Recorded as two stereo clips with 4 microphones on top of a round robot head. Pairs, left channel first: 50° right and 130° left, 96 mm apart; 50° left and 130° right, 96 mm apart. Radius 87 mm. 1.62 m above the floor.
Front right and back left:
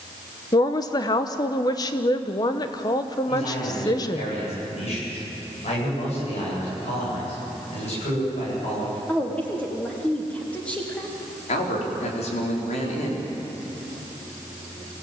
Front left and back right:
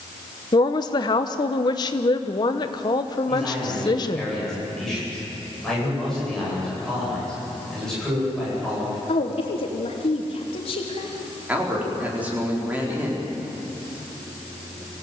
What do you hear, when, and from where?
0.5 s a woman speaking: straight ahead, 1.0 m
3.3 s a man speaking: 35° right, 10 m
9.1 s a woman speaking: 25° left, 1.7 m
11.5 s a man speaking: 55° right, 4.5 m